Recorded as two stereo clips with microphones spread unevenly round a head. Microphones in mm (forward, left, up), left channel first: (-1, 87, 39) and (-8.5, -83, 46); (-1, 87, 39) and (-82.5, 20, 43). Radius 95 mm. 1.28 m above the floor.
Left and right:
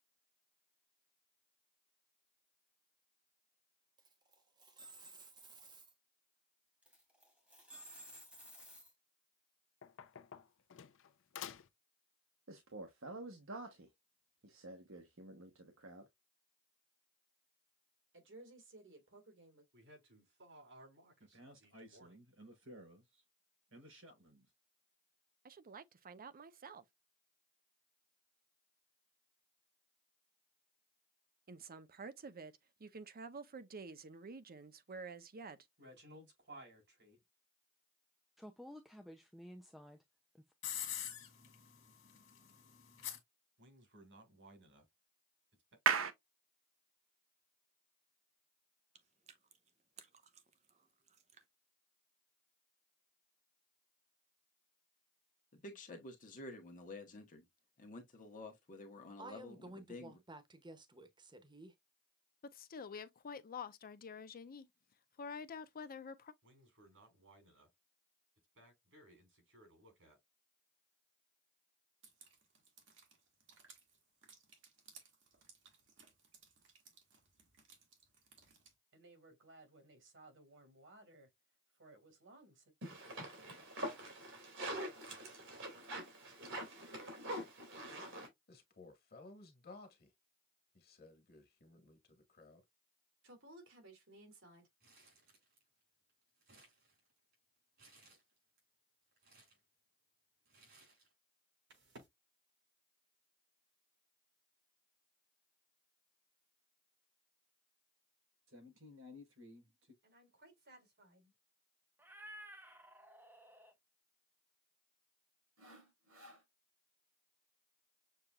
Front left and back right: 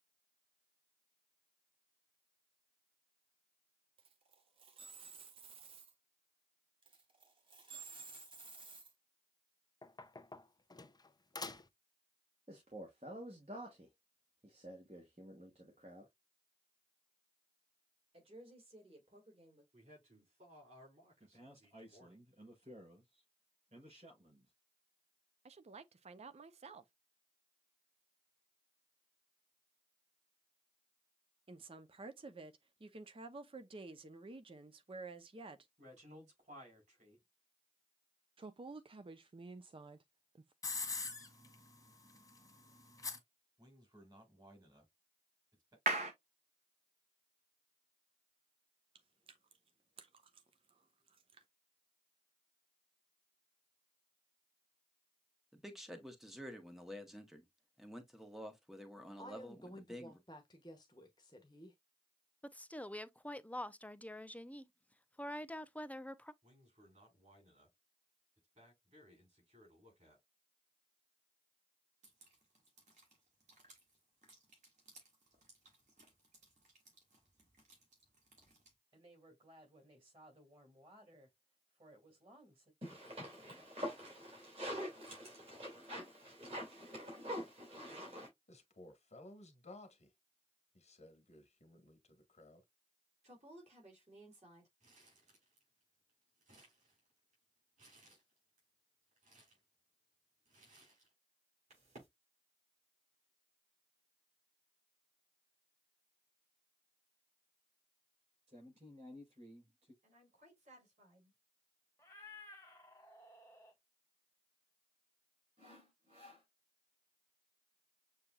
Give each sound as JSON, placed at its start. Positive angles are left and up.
{"t": 4.0, "sound": "a dropped coin", "azimuth_deg": -155, "distance_m": 0.9}
{"t": 6.8, "sound": "a dropped coin", "azimuth_deg": -175, "distance_m": 1.7}
{"t": 9.8, "sound": "knocking", "azimuth_deg": 95, "distance_m": 0.6}
{"t": 12.5, "sound": "a man speaking", "azimuth_deg": -90, "distance_m": 0.9}
{"t": 18.1, "sound": "a woman speaking", "azimuth_deg": -95, "distance_m": 2.0}
{"t": 19.7, "sound": "a man speaking", "azimuth_deg": -110, "distance_m": 4.0}
{"t": 21.2, "sound": "a man speaking", "azimuth_deg": -90, "distance_m": 4.0}
{"t": 25.4, "sound": "a woman speaking", "azimuth_deg": -125, "distance_m": 0.5}
{"t": 31.5, "sound": "a woman speaking", "azimuth_deg": -115, "distance_m": 0.7}
{"t": 35.8, "sound": "a man speaking", "azimuth_deg": -115, "distance_m": 4.5}
{"t": 38.4, "sound": "a woman speaking", "azimuth_deg": 180, "distance_m": 0.5}
{"t": 40.6, "sound": "a hiss", "azimuth_deg": 95, "distance_m": 1.8}
{"t": 43.6, "sound": "a man speaking", "azimuth_deg": -80, "distance_m": 1.9}
{"t": 45.9, "sound": "a clap", "azimuth_deg": -95, "distance_m": 0.6}
{"t": 49.0, "sound": "chewing", "azimuth_deg": -130, "distance_m": 0.5}
{"t": 55.5, "sound": "a man speaking", "azimuth_deg": 130, "distance_m": 1.3}
{"t": 59.2, "sound": "a woman speaking", "azimuth_deg": -25, "distance_m": 0.7}
{"t": 62.4, "sound": "a woman speaking", "azimuth_deg": 115, "distance_m": 0.7}
{"t": 66.4, "sound": "a man speaking", "azimuth_deg": -100, "distance_m": 4.5}
{"t": 72.0, "sound": "dripping", "azimuth_deg": -105, "distance_m": 1.5}
{"t": 78.9, "sound": "a woman speaking", "azimuth_deg": -90, "distance_m": 2.5}
{"t": 82.8, "sound": "a zipper", "azimuth_deg": -90, "distance_m": 2.0}
{"t": 88.5, "sound": "a man speaking", "azimuth_deg": 55, "distance_m": 1.6}
{"t": 93.2, "sound": "a woman speaking", "azimuth_deg": -100, "distance_m": 2.0}
{"t": 94.8, "sound": "crumpling", "azimuth_deg": -125, "distance_m": 4.0}
{"t": 101.7, "sound": "a crack", "azimuth_deg": -110, "distance_m": 4.0}
{"t": 108.5, "sound": "a man speaking", "azimuth_deg": -95, "distance_m": 4.5}
{"t": 110.0, "sound": "a woman speaking", "azimuth_deg": -125, "distance_m": 4.0}
{"t": 112.0, "sound": "a cat meowing", "azimuth_deg": -25, "distance_m": 0.5}
{"t": 115.6, "sound": "sawing", "azimuth_deg": -90, "distance_m": 3.5}